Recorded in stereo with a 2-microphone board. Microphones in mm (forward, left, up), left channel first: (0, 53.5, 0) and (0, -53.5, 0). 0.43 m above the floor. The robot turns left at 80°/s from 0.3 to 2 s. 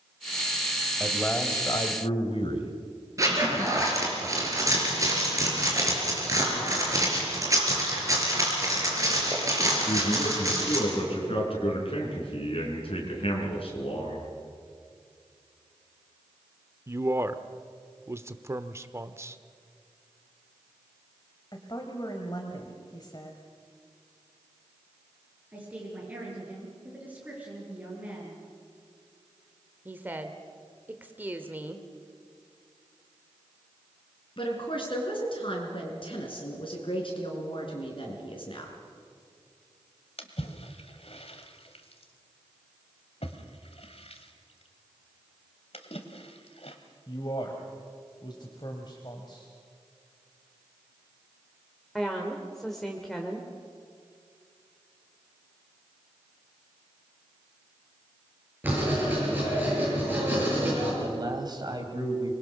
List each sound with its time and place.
1.0 s a man speaking: 170° right, 2 m; by 2.7 s 110° left, 2 m
3.2 s a zipper: 30° right (ahead or behind), 5 m
9.9 s a man speaking: 55° left (ahead or behind), 4.5 m
16.9 s a man speaking: 25° right (ahead or behind), 0.8 m
21.5 s a woman speaking: 40° left (ahead or behind), 1.8 m
25.5 s a woman speaking: 15° right (ahead or behind), 8 m
29.9 s a woman speaking: 15° right (ahead or behind), 1.5 m
34.4 s a woman speaking: 50° left (ahead or behind), 4.5 m
40.2 s a splash: 70° left (ahead or behind), 1.7 m
47.1 s a man speaking: 40° left (ahead or behind), 2 m
52.0 s a woman speaking: 5° left (ahead or behind), 1.7 m
58.6 s writing: 20° right (ahead or behind), 9.5 m
61.0 s a man speaking: 40° right (ahead or behind), 3 m